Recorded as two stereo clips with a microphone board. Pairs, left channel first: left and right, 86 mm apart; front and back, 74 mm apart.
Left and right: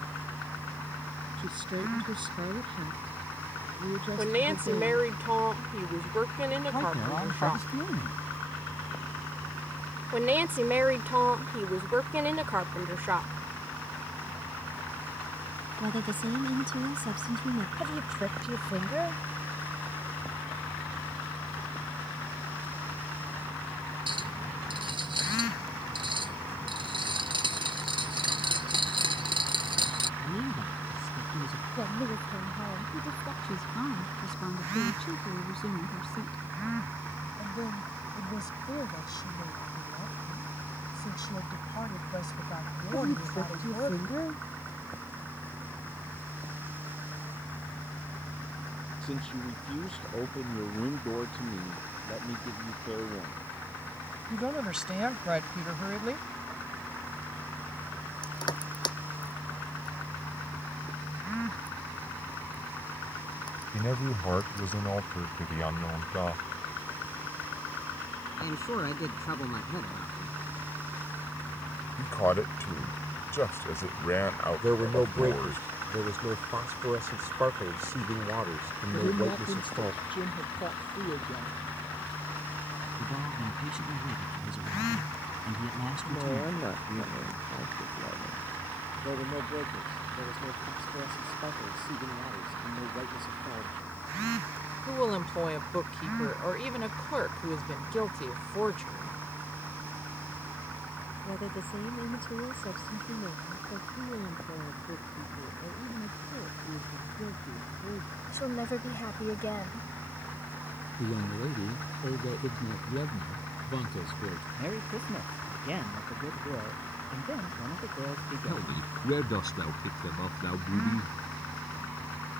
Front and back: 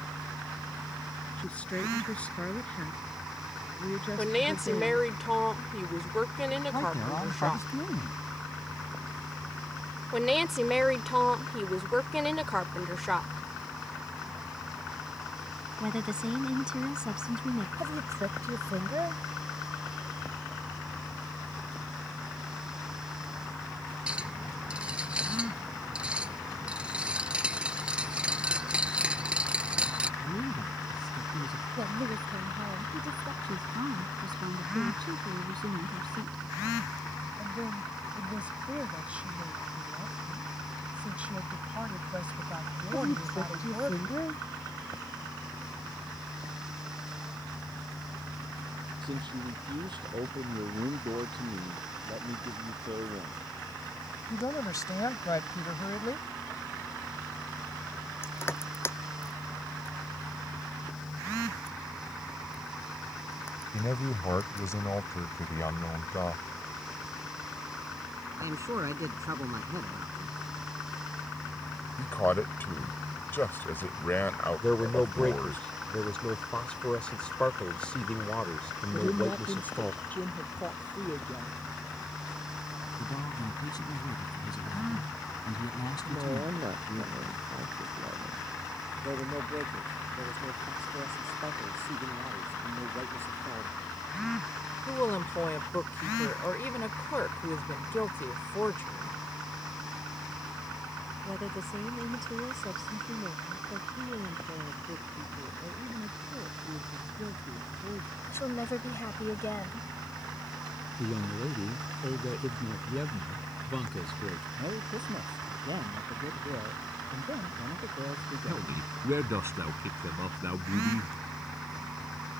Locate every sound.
1.4 s a woman speaking: 70° right
4.2 s a woman speaking: 95° right
6.7 s a man speaking: 45° left
10.1 s a woman speaking: 95° right
15.8 s a woman speaking: 100° right
17.8 s a woman speaking: 170° right
24.1 s a clink: 105° right
30.2 s a man speaking: 5° right
31.8 s a woman speaking: 165° left
33.4 s a woman speaking: 170° left
37.4 s a woman speaking: 110° left
42.9 s a woman speaking: 40° left
49.0 s a man speaking: 170° left
54.3 s a man speaking: 10° right
58.2 s crushing: 60° left
63.7 s a man speaking: 30° left
68.4 s a man speaking: 135° left
72.0 s a man speaking: 50° left
74.6 s a man speaking: 60° right
78.9 s a woman speaking: 70° left
83.0 s a man speaking: 10° right
86.0 s a woman speaking: 155° left
89.0 s a man speaking: 120° right
94.9 s a woman speaking: 20° left
101.2 s a woman speaking: 90° left
104.0 s a woman speaking: 125° left
108.3 s a woman speaking: 45° left
111.0 s a man speaking: 85° left
114.6 s a man speaking: 165° right
118.5 s a man speaking: 130° left